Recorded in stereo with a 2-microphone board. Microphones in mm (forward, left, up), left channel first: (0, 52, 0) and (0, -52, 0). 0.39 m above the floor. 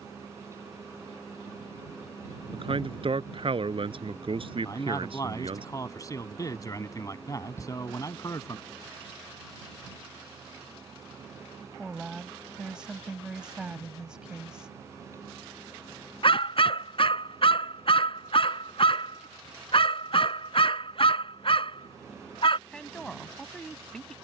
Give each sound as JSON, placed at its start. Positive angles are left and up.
{"t": 2.5, "sound": "a man speaking", "side_deg": -60}
{"t": 4.7, "sound": "a man speaking", "side_deg": 35}
{"t": 7.6, "sound": "a shout", "side_deg": 25}
{"t": 11.8, "sound": "a woman speaking", "side_deg": -10}
{"t": 16.2, "sound": "a dog barking", "side_deg": 60}
{"t": 22.7, "sound": "a woman speaking", "side_deg": 5}